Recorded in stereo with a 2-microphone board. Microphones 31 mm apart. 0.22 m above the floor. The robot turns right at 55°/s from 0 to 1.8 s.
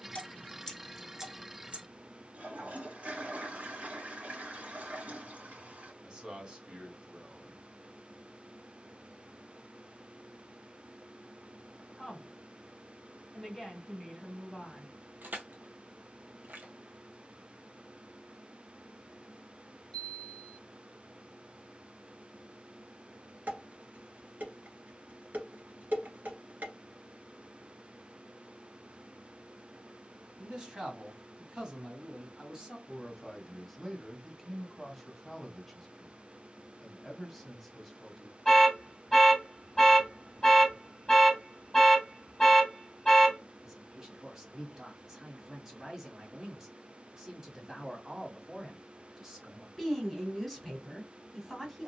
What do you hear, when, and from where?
0.1 s dripping: 45° left (ahead or behind), 0.6 m; by 1.9 s 45° right (ahead or behind), 0.6 m
2.3 s a toilet flushing: 50° right (ahead or behind), 2 m
6.0 s a man speaking: 25° right (ahead or behind), 1.5 m
12.0 s a woman speaking: 10° left (ahead or behind), 1.5 m
15.2 s crushing: 75° right (ahead or behind), 1.2 m
19.9 s a chime: 15° left (ahead or behind), 1.3 m
23.5 s dishes clattering: 70° right (ahead or behind), 2 m
30.4 s a man speaking: 30° right (ahead or behind), 1.5 m
32.9 s a man speaking: centre (ahead or behind), 1.1 m
38.5 s an alarm: 15° left (ahead or behind), 2.0 m
43.6 s a man speaking: 15° right (ahead or behind), 1.7 m
49.8 s a woman speaking: centre (ahead or behind), 1.9 m